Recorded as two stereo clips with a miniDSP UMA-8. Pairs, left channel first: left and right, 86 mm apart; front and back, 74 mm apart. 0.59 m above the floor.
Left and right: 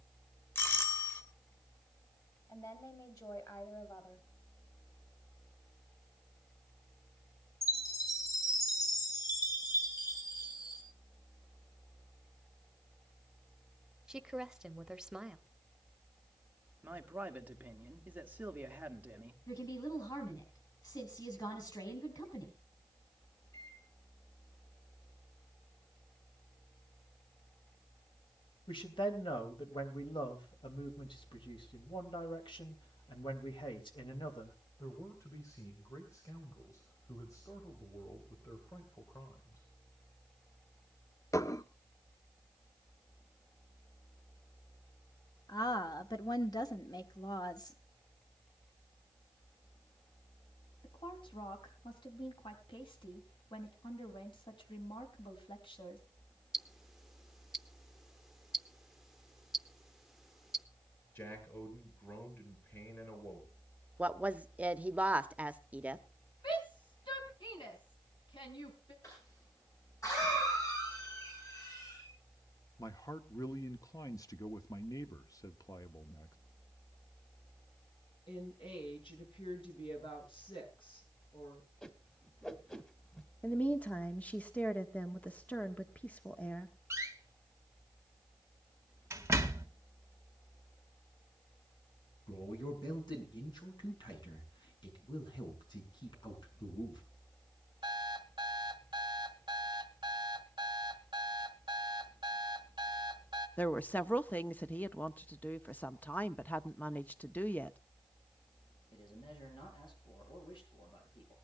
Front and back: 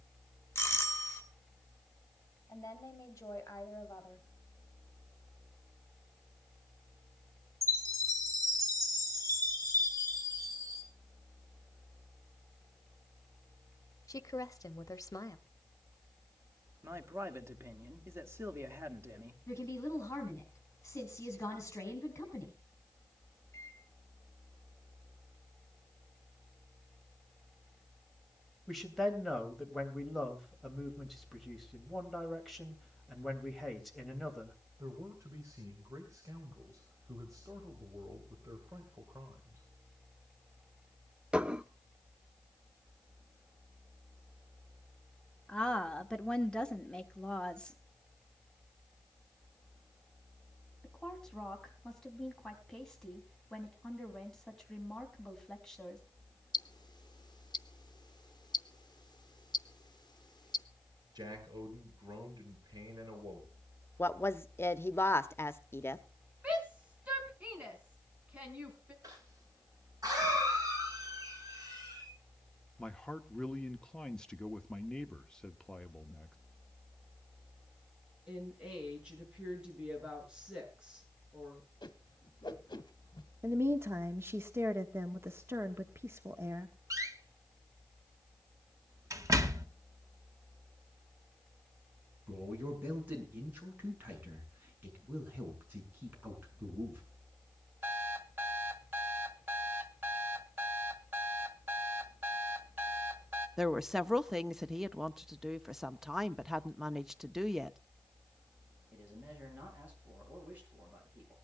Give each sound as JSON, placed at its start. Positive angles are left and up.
{"t": 0.6, "sound": "a doorbell", "azimuth_deg": 40, "distance_m": 1.9}
{"t": 2.5, "sound": "a woman speaking", "azimuth_deg": 45, "distance_m": 3.0}
{"t": 7.6, "sound": "a chime", "azimuth_deg": 135, "distance_m": 6.0}
{"t": 14.1, "sound": "a woman speaking", "azimuth_deg": -10, "distance_m": 0.9}
{"t": 16.8, "sound": "a man speaking", "azimuth_deg": -150, "distance_m": 1.6}
{"t": 19.5, "sound": "a woman speaking", "azimuth_deg": 50, "distance_m": 5.5}
{"t": 23.5, "sound": "a microwave", "azimuth_deg": 55, "distance_m": 5.0}
{"t": 28.7, "sound": "a man speaking", "azimuth_deg": 90, "distance_m": 3.5}
{"t": 34.8, "sound": "a man speaking", "azimuth_deg": 135, "distance_m": 3.0}
{"t": 41.3, "sound": "dishes clattering", "azimuth_deg": 110, "distance_m": 0.6}
{"t": 45.5, "sound": "a woman speaking", "azimuth_deg": 75, "distance_m": 1.5}
{"t": 50.8, "sound": "a woman speaking", "azimuth_deg": 80, "distance_m": 3.5}
{"t": 56.5, "sound": "ticking", "azimuth_deg": -5, "distance_m": 0.6}
{"t": 61.1, "sound": "a man speaking", "azimuth_deg": 150, "distance_m": 7.5}
{"t": 64.0, "sound": "a woman speaking", "azimuth_deg": -30, "distance_m": 0.8}
{"t": 66.4, "sound": "a shout", "azimuth_deg": 110, "distance_m": 5.0}
{"t": 69.0, "sound": "a cough", "azimuth_deg": 140, "distance_m": 7.0}
{"t": 72.8, "sound": "a man speaking", "azimuth_deg": 75, "distance_m": 1.0}
{"t": 78.3, "sound": "a woman speaking", "azimuth_deg": 100, "distance_m": 7.0}
{"t": 81.8, "sound": "a whoosh", "azimuth_deg": 10, "distance_m": 1.0}
{"t": 83.4, "sound": "a woman speaking", "azimuth_deg": 150, "distance_m": 1.2}
{"t": 86.9, "sound": "a door slam", "azimuth_deg": -145, "distance_m": 1.7}
{"t": 92.3, "sound": "a man speaking", "azimuth_deg": 115, "distance_m": 6.5}
{"t": 97.8, "sound": "an alarm clock", "azimuth_deg": -120, "distance_m": 1.6}
{"t": 103.6, "sound": "a woman speaking", "azimuth_deg": 110, "distance_m": 0.6}
{"t": 108.9, "sound": "a man speaking", "azimuth_deg": 115, "distance_m": 9.0}